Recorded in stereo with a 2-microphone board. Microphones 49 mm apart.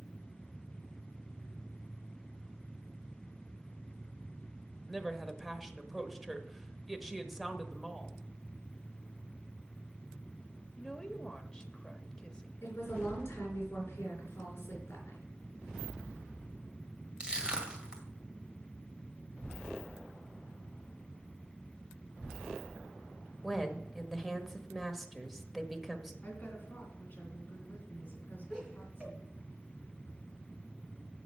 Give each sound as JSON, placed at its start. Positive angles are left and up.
{"t": 4.9, "sound": "a woman speaking", "side_deg": -5, "distance_m": 0.9}
{"t": 10.8, "sound": "a woman speaking", "side_deg": 15, "distance_m": 1.0}
{"t": 12.6, "sound": "a woman speaking", "side_deg": 50, "distance_m": 3.5}
{"t": 17.2, "sound": "crushing", "side_deg": -20, "distance_m": 1.9}
{"t": 23.4, "sound": "a woman speaking", "side_deg": -5, "distance_m": 1.2}
{"t": 26.2, "sound": "a woman speaking", "side_deg": 30, "distance_m": 2.5}
{"t": 28.5, "sound": "laughter", "side_deg": -15, "distance_m": 4.0}